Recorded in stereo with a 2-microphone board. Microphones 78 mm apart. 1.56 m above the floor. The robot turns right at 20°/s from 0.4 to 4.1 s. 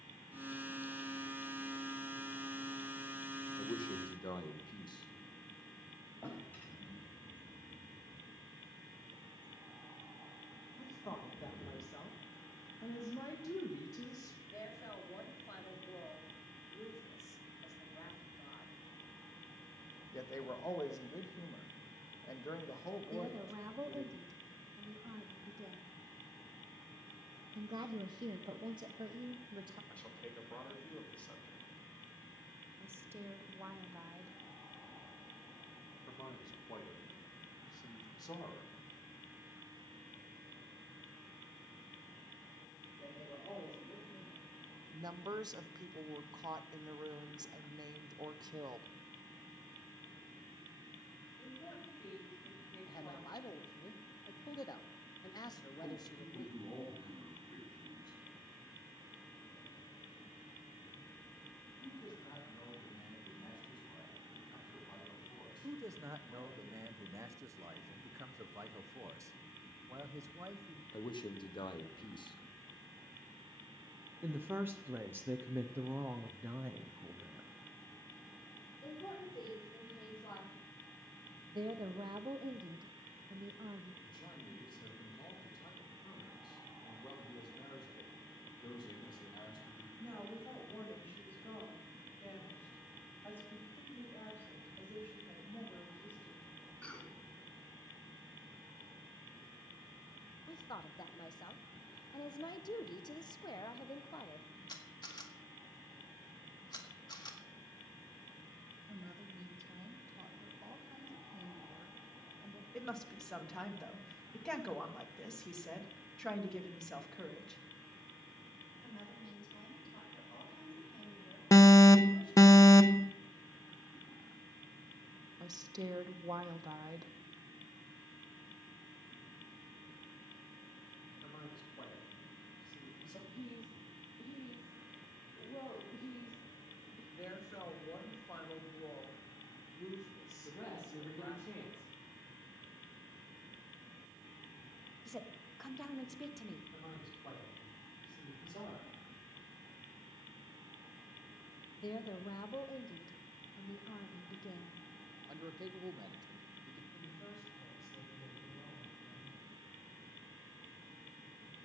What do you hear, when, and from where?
3.6 s a man speaking: 80° left, 1.3 m; by 5.1 s 70° left (ahead or behind), 1.3 m
6.2 s a drawer: 25° left (ahead or behind), 4.5 m
10.8 s a woman speaking: 50° left (ahead or behind), 1.7 m
14.5 s a woman speaking: 45° left (ahead or behind), 2.5 m
20.1 s a man speaking: 45° left (ahead or behind), 1.4 m
23.1 s a woman speaking: 45° right (ahead or behind), 1.1 m
27.6 s a woman speaking: 80° right, 1.0 m
29.9 s a man speaking: 15° left (ahead or behind), 2.5 m
32.8 s a woman speaking: 30° right (ahead or behind), 1.2 m
36.1 s a man speaking: 60° left (ahead or behind), 2 m
43.0 s a man speaking: 75° left (ahead or behind), 6.5 m
44.9 s a woman speaking: 60° right (ahead or behind), 0.7 m
51.4 s a woman speaking: 40° left (ahead or behind), 8 m
52.9 s a man speaking: 60° left (ahead or behind), 0.8 m
55.8 s a man speaking: 75° left (ahead or behind), 10 m
61.8 s a man speaking: 75° left (ahead or behind), 10 m
65.6 s a man speaking: 40° right (ahead or behind), 1.1 m
70.9 s a man speaking: 80° left, 1.0 m
74.2 s a woman speaking: 25° right (ahead or behind), 0.8 m
78.8 s a woman speaking: 85° left, 6 m
81.5 s a woman speaking: 75° right (ahead or behind), 0.8 m
84.0 s a man speaking: 70° left (ahead or behind), 3 m
90.0 s a woman speaking: 25° left (ahead or behind), 6.5 m
96.8 s a cough: 20° left (ahead or behind), 4.5 m
100.5 s a woman speaking: 65° left (ahead or behind), 1.0 m
104.7 s a camera shutter: 65° left (ahead or behind), 1.8 m
108.9 s a woman speaking: 40° right (ahead or behind), 1.2 m
112.7 s a woman speaking: 10° left (ahead or behind), 1.7 m
118.8 s a woman speaking: 85° left, 7 m
121.5 s an alarm: 45° left (ahead or behind), 0.7 m
125.4 s a woman speaking: 60° right (ahead or behind), 1.0 m
131.2 s a man speaking: 85° left, 3.5 m
133.3 s a woman speaking: 85° left, 1.9 m
137.1 s a woman speaking: 45° left (ahead or behind), 3 m
140.4 s a man speaking: 35° left (ahead or behind), 2.5 m
145.1 s a woman speaking: 5° left (ahead or behind), 1.2 m
146.7 s a man speaking: 85° left, 5.5 m
151.8 s a woman speaking: 70° left (ahead or behind), 1.1 m
155.2 s a man speaking: 60° right (ahead or behind), 0.8 m
156.9 s a woman speaking: 40° left (ahead or behind), 5 m